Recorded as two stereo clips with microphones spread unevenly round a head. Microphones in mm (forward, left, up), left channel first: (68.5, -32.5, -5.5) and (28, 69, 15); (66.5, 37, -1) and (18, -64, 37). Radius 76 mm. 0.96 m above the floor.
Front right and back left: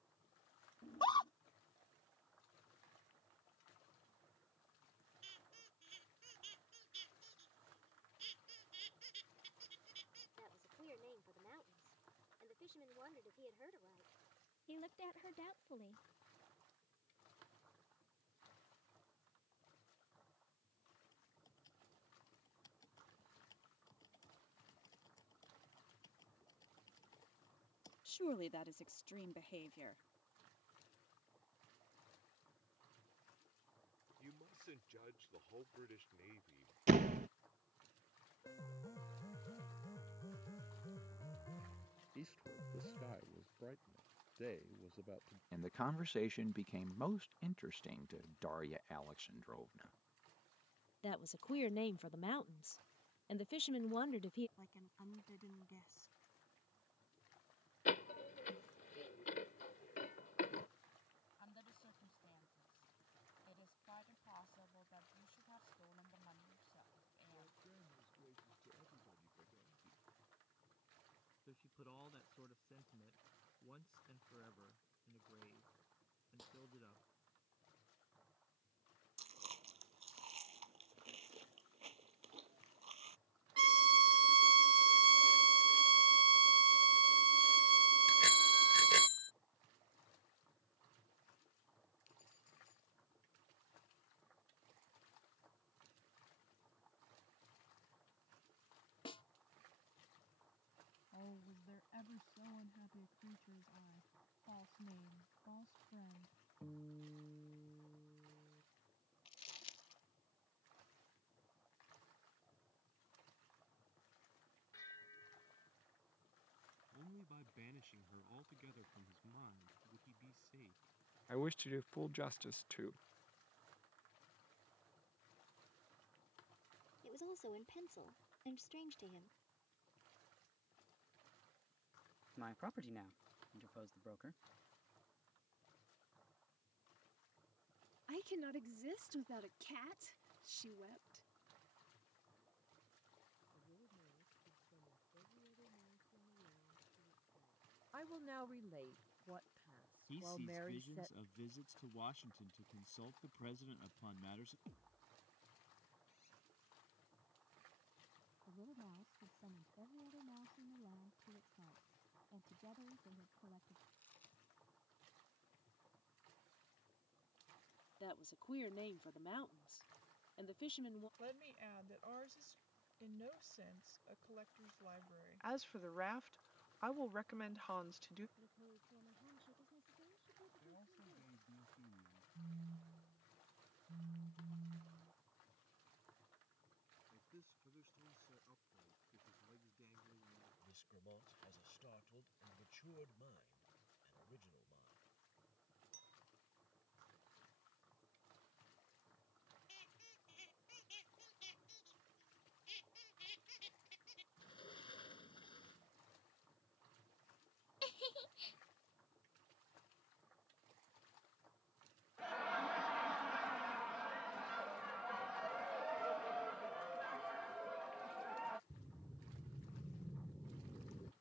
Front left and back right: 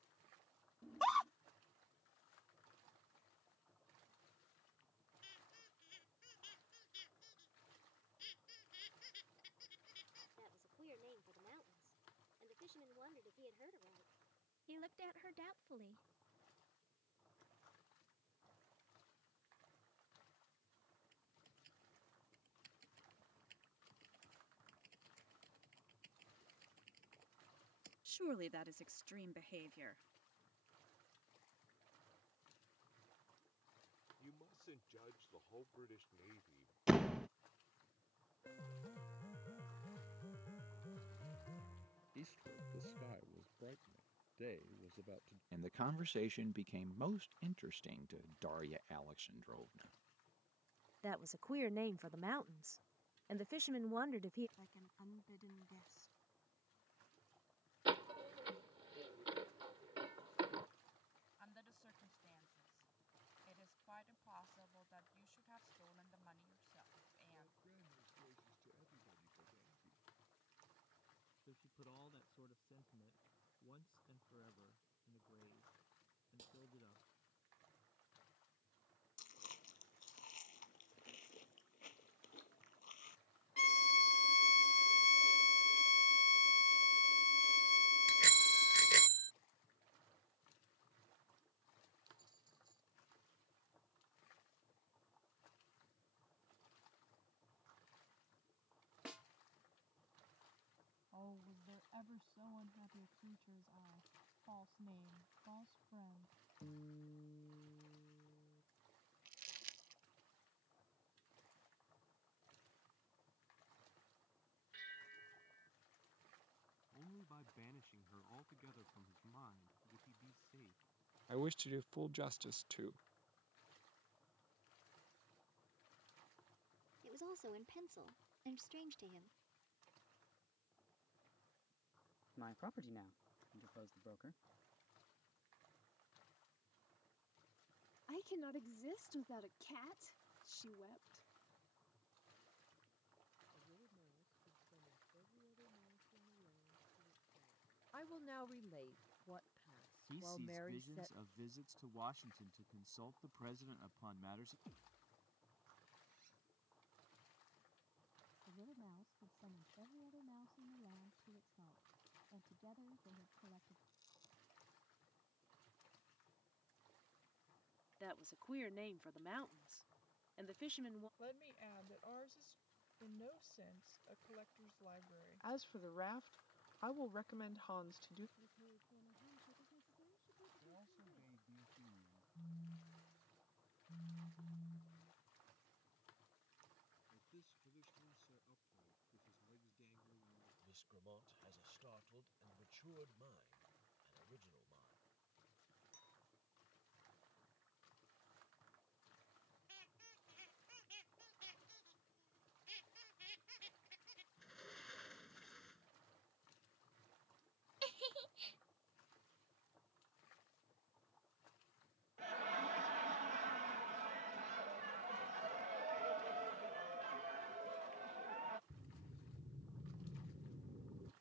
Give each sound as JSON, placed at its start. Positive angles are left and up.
{"t": 0.8, "sound": "a scream", "azimuth_deg": -25}
{"t": 5.2, "sound": "a squeak", "azimuth_deg": 95}
{"t": 10.4, "sound": "a woman speaking", "azimuth_deg": -170}
{"t": 14.7, "sound": "a woman speaking", "azimuth_deg": -115}
{"t": 21.1, "sound": "typing on a keyboard", "azimuth_deg": -140}
{"t": 28.1, "sound": "a woman speaking", "azimuth_deg": -120}
{"t": 34.2, "sound": "a man speaking", "azimuth_deg": 125}
{"t": 36.9, "sound": "a door slam", "azimuth_deg": 150}
{"t": 38.4, "sound": "a piano", "azimuth_deg": -10}
{"t": 42.1, "sound": "a man speaking", "azimuth_deg": -165}
{"t": 45.5, "sound": "a man speaking", "azimuth_deg": -140}
{"t": 51.0, "sound": "a woman speaking", "azimuth_deg": -45}
{"t": 54.6, "sound": "a woman speaking", "azimuth_deg": 0}
{"t": 57.9, "sound": "a door slam", "azimuth_deg": -70}
{"t": 61.4, "sound": "a woman speaking", "azimuth_deg": -25}
{"t": 67.3, "sound": "a man speaking", "azimuth_deg": -155}
{"t": 71.5, "sound": "a man speaking", "azimuth_deg": 15}
{"t": 76.4, "sound": "breaking glass", "azimuth_deg": -160}
{"t": 79.2, "sound": "chewing", "azimuth_deg": 90}
{"t": 83.6, "sound": "a violin", "azimuth_deg": 120}
{"t": 88.1, "sound": "a bicycle bell", "azimuth_deg": -155}
{"t": 92.1, "sound": "keys jangling", "azimuth_deg": -65}
{"t": 99.0, "sound": "a snare drum", "azimuth_deg": -30}
{"t": 101.1, "sound": "a woman speaking", "azimuth_deg": -80}
{"t": 106.6, "sound": "a guitar", "azimuth_deg": 10}
{"t": 109.2, "sound": "crumpling", "azimuth_deg": -120}
{"t": 114.7, "sound": "a bell", "azimuth_deg": -140}
{"t": 116.9, "sound": "a man speaking", "azimuth_deg": 140}
{"t": 121.3, "sound": "a man speaking", "azimuth_deg": -90}
{"t": 127.0, "sound": "a woman speaking", "azimuth_deg": -110}
{"t": 132.4, "sound": "a man speaking", "azimuth_deg": 15}
{"t": 138.1, "sound": "a woman speaking", "azimuth_deg": 125}
{"t": 143.5, "sound": "a woman speaking", "azimuth_deg": -60}
{"t": 147.9, "sound": "a woman speaking", "azimuth_deg": 30}
{"t": 150.1, "sound": "a man speaking", "azimuth_deg": -55}
{"t": 154.7, "sound": "a thud", "azimuth_deg": 155}
{"t": 156.1, "sound": "a zipper", "azimuth_deg": -120}
{"t": 158.5, "sound": "a woman speaking", "azimuth_deg": 180}
{"t": 163.9, "sound": "crumpling", "azimuth_deg": 10}
{"t": 168.0, "sound": "a woman speaking", "azimuth_deg": -30}
{"t": 171.2, "sound": "a woman speaking", "azimuth_deg": 115}
{"t": 175.4, "sound": "a woman speaking", "azimuth_deg": 20}
{"t": 178.4, "sound": "a woman speaking", "azimuth_deg": 75}
{"t": 180.6, "sound": "a man speaking", "azimuth_deg": -90}
{"t": 182.3, "sound": "a phone buzzing", "azimuth_deg": 135}
{"t": 187.1, "sound": "a man speaking", "azimuth_deg": 45}
{"t": 190.6, "sound": "a man speaking", "azimuth_deg": -85}
{"t": 195.9, "sound": "a clink", "azimuth_deg": 145}
{"t": 199.7, "sound": "a squeak", "azimuth_deg": -45}
{"t": 204.4, "sound": "a sliding door", "azimuth_deg": -25}
{"t": 207.8, "sound": "a giggle", "azimuth_deg": -70}
{"t": 212.2, "sound": "laughter", "azimuth_deg": -155}
{"t": 218.7, "sound": "a whoosh", "azimuth_deg": -140}